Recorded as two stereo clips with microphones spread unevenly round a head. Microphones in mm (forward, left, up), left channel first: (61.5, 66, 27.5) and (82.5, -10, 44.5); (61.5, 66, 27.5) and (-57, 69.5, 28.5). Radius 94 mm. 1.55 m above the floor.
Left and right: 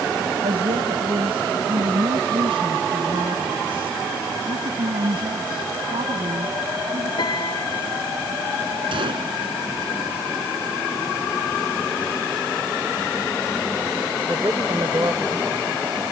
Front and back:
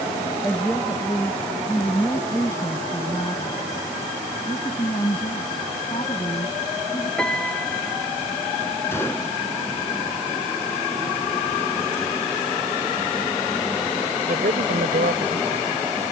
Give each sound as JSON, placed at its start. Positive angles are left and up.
{"t": 0.4, "sound": "a woman speaking", "azimuth_deg": -90}
{"t": 7.2, "sound": "a piano", "azimuth_deg": 80}
{"t": 8.9, "sound": "a gunshot", "azimuth_deg": -80}
{"t": 14.3, "sound": "a man speaking", "azimuth_deg": -140}